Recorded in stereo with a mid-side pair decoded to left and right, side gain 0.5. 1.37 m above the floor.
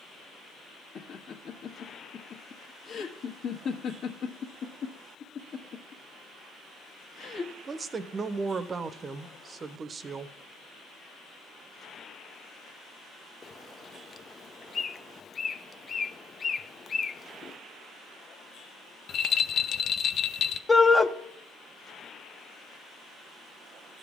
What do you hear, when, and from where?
0.9 s laughter: 60° left, 1.3 m
7.7 s a woman speaking: 35° right, 0.8 m
13.4 s a bird: 35° left, 0.6 m
19.1 s a rattle: 55° left, 0.6 m
20.7 s a shout: 20° left, 0.7 m